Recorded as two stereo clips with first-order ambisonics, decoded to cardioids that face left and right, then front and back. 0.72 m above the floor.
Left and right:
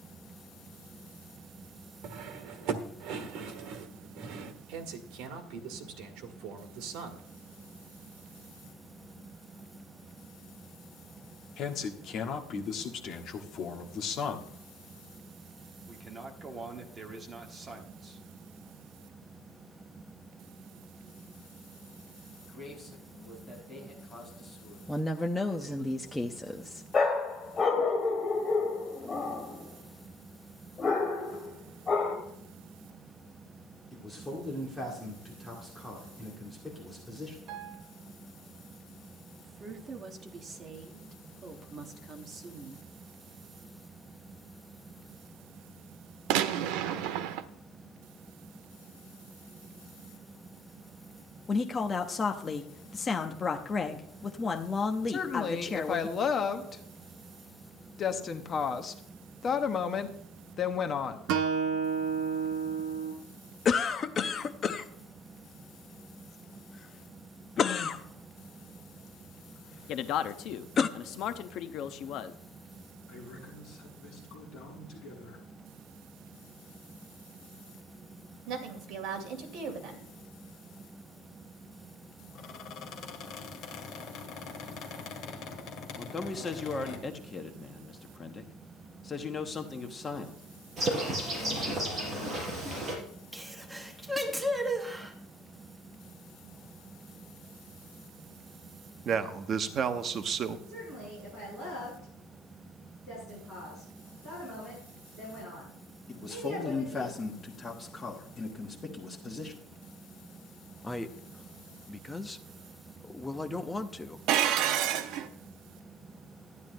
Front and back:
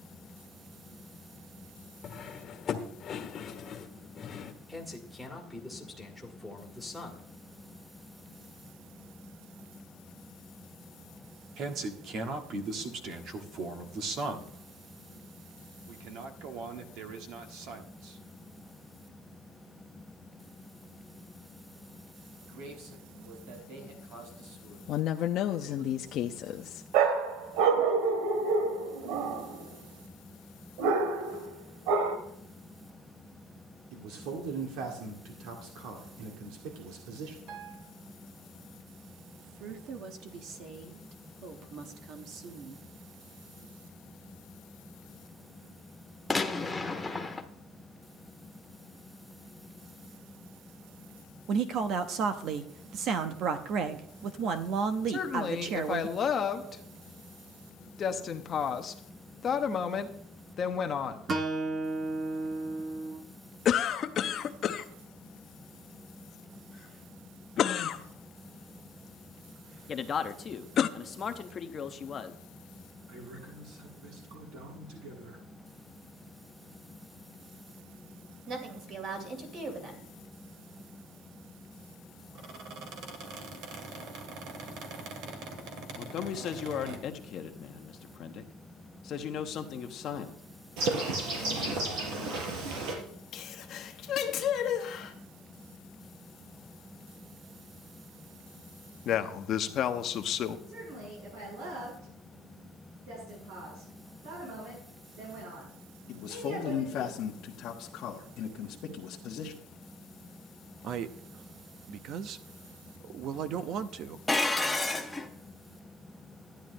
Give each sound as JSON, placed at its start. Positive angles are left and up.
{"t": 2.0, "sound": "cutlery clinking", "azimuth_deg": -60, "distance_m": 1.2}
{"t": 4.7, "sound": "a man speaking", "azimuth_deg": -90, "distance_m": 1.8}
{"t": 11.6, "sound": "a man speaking", "azimuth_deg": 135, "distance_m": 1.5}
{"t": 15.9, "sound": "a man speaking", "azimuth_deg": -160, "distance_m": 1.5}
{"t": 22.4, "sound": "a man speaking", "azimuth_deg": 180, "distance_m": 4.5}
{"t": 24.9, "sound": "a woman speaking", "azimuth_deg": 5, "distance_m": 0.5}
{"t": 26.9, "sound": "a dog barking", "azimuth_deg": 165, "distance_m": 1.4}
{"t": 33.9, "sound": "a man speaking", "azimuth_deg": 175, "distance_m": 2.0}
{"t": 37.5, "sound": "a piano", "azimuth_deg": -135, "distance_m": 1.4}
{"t": 39.4, "sound": "a woman speaking", "azimuth_deg": -145, "distance_m": 1.4}
{"t": 46.3, "sound": "a gunshot", "azimuth_deg": -80, "distance_m": 0.7}
{"t": 51.5, "sound": "a man speaking", "azimuth_deg": 160, "distance_m": 0.7}
{"t": 55.1, "sound": "a woman speaking", "azimuth_deg": 40, "distance_m": 0.9}
{"t": 61.3, "sound": "a guitar", "azimuth_deg": -115, "distance_m": 2.0}
{"t": 63.6, "sound": "a cough", "azimuth_deg": 35, "distance_m": 0.5}
{"t": 69.9, "sound": "a man speaking", "azimuth_deg": 60, "distance_m": 0.6}
{"t": 73.1, "sound": "a woman speaking", "azimuth_deg": 150, "distance_m": 8.0}
{"t": 78.5, "sound": "a woman speaking", "azimuth_deg": -125, "distance_m": 2.5}
{"t": 82.3, "sound": "a squeak", "azimuth_deg": 140, "distance_m": 1.9}
{"t": 86.0, "sound": "a man speaking", "azimuth_deg": 25, "distance_m": 1.1}
{"t": 90.8, "sound": "a bird", "azimuth_deg": -160, "distance_m": 4.5}
{"t": 93.3, "sound": "a sneeze", "azimuth_deg": -10, "distance_m": 1.1}
{"t": 99.0, "sound": "a man speaking", "azimuth_deg": -40, "distance_m": 0.8}
{"t": 100.7, "sound": "a woman speaking", "azimuth_deg": 180, "distance_m": 8.0}
{"t": 106.1, "sound": "a man speaking", "azimuth_deg": 20, "distance_m": 1.3}
{"t": 110.8, "sound": "a man speaking", "azimuth_deg": 170, "distance_m": 0.6}
{"t": 114.3, "sound": "dishes clattering", "azimuth_deg": -85, "distance_m": 0.6}